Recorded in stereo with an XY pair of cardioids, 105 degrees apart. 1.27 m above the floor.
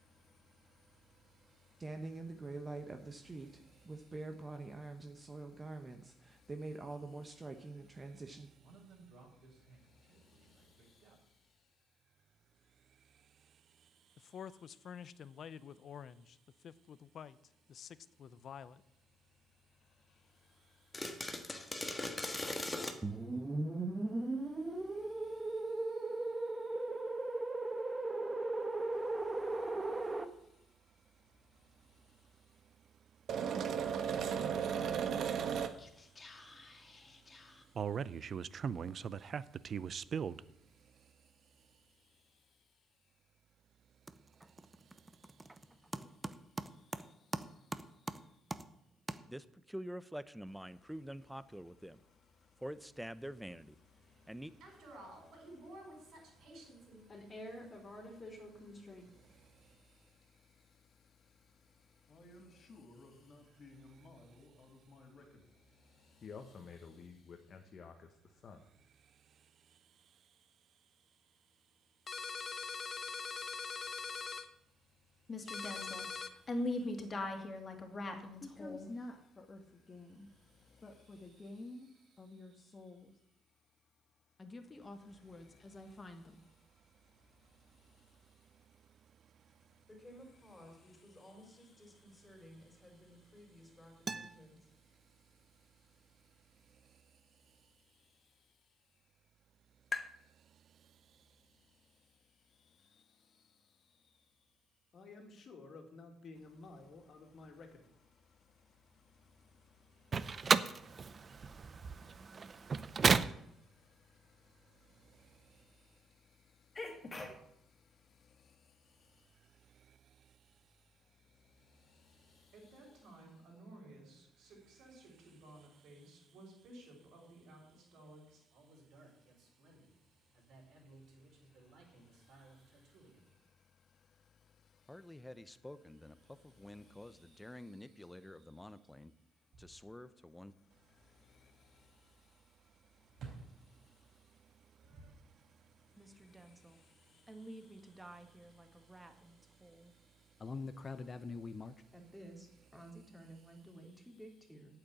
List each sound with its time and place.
1.8 s a woman speaking: 20° right, 1.0 m
8.6 s a man speaking: 65° right, 5 m
14.2 s a man speaking: 55° left, 0.6 m
20.9 s a pop: 15° left, 1.4 m
23.0 s a whoosh: 15° right, 1.0 m
33.3 s a drill: 55° right, 1.2 m
35.8 s whispering: 30° left, 2.5 m
37.8 s a man speaking: 40° right, 0.5 m
44.1 s typing on a keyboard: 10° right, 0.7 m
49.3 s a man speaking: straight ahead, 0.6 m
54.6 s a woman speaking: 65° right, 6.5 m
57.1 s a woman speaking: 30° left, 3.5 m
62.1 s a man speaking: 45° left, 3 m
66.2 s a man speaking: 45° left, 1.2 m
72.1 s a ringtone: 35° left, 0.9 m
75.3 s a woman speaking: 30° left, 2.5 m
78.4 s a woman speaking: 25° left, 1.5 m
84.4 s a woman speaking: 25° left, 1.4 m
89.9 s a woman speaking: 15° left, 4.5 m
94.1 s a guitar: 25° right, 0.8 m
99.9 s tapping: 30° left, 1.0 m
104.9 s a man speaking: 55° left, 2.5 m
110.1 s a door slam: 30° right, 0.6 m
116.8 s a sneeze: 25° left, 3 m
122.5 s a woman speaking: 65° right, 6 m
128.5 s a man speaking: 65° right, 5.5 m
134.9 s a man speaking: 15° left, 0.7 m
139.5 s a thud: 60° right, 4.5 m
146.0 s a woman speaking: 10° right, 1.5 m
150.4 s a man speaking: 35° left, 0.7 m
151.9 s a woman speaking: straight ahead, 3 m